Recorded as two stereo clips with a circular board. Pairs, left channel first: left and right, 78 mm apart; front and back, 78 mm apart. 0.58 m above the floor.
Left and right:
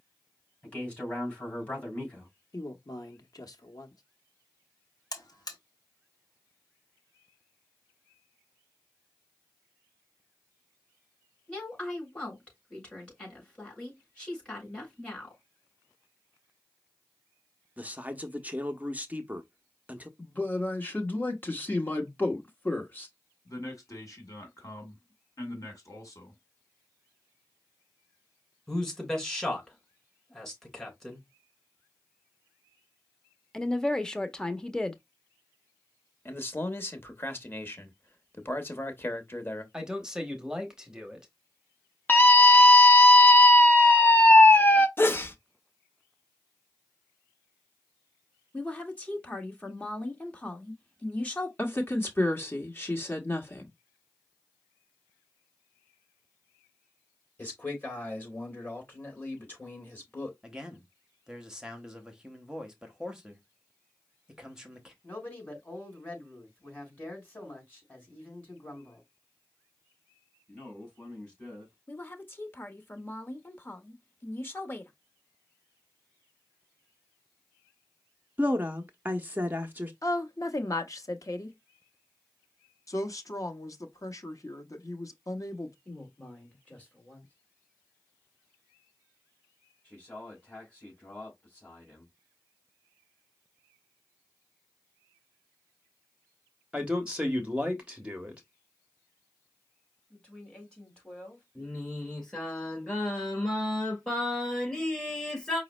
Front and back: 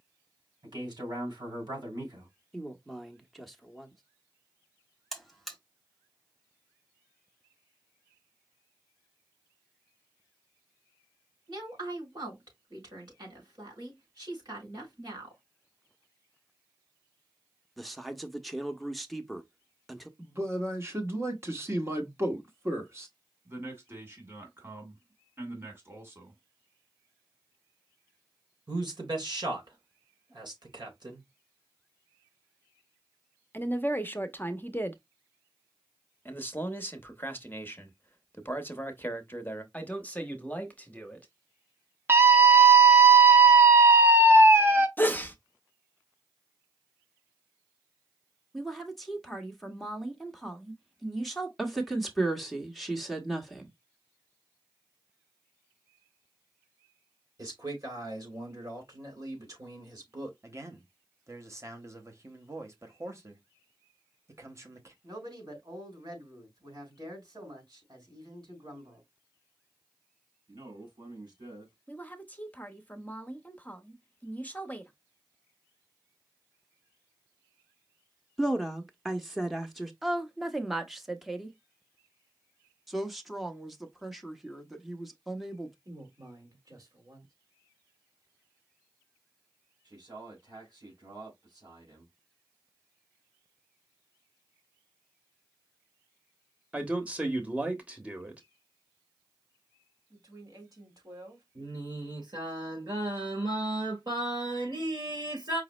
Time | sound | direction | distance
0.6 | a man speaking | 160° left | 3 m
2.5 | a man speaking | 90° left | 0.9 m
5.1 | a buzzer | 90° left | 1.3 m
11.5 | a woman speaking | 165° left | 4 m
17.8 | a man speaking | 90° right | 0.6 m
20.2 | a man speaking | 145° left | 1.4 m
23.4 | a man speaking | 125° left | 2.0 m
28.7 | a man speaking | 170° left | 2 m
33.5 | a woman speaking | 20° left | 0.6 m
36.2 | a man speaking | 45° left | 0.9 m
39.7 | a man speaking | 25° right | 1.0 m
42.1 | a scream | 140° left | 0.9 m
45.0 | a sneeze | 50° left | 0.8 m
48.5 | a woman speaking | 90° left | 1.0 m
51.6 | a woman speaking | 90° left | 1.1 m
57.4 | a man speaking | 155° left | 2.5 m
60.4 | a man speaking | 170° right | 1.0 m
65.0 | a man speaking | 155° left | 4 m
70.5 | a man speaking | 160° left | 3.5 m
71.9 | a woman speaking | 55° left | 0.9 m
78.4 | a woman speaking | 90° right | 0.6 m
80.0 | a woman speaking | 95° left | 0.8 m
82.9 | a woman speaking | 95° left | 0.8 m
85.8 | a man speaking | 155° left | 1.9 m
89.8 | a man speaking | 160° left | 2.5 m
96.7 | a man speaking | 140° right | 0.9 m
100.1 | a woman speaking | 165° left | 2 m
101.5 | singing | 170° left | 3 m